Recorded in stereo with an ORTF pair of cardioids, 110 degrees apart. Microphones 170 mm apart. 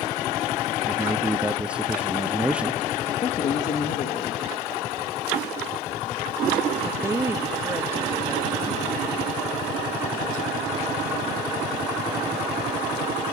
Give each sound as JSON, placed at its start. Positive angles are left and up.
{"t": 0.9, "sound": "a man speaking", "azimuth_deg": -5, "distance_m": 0.7}
{"t": 3.2, "sound": "a man speaking", "azimuth_deg": 40, "distance_m": 3.0}
{"t": 6.8, "sound": "a woman speaking", "azimuth_deg": -15, "distance_m": 2.0}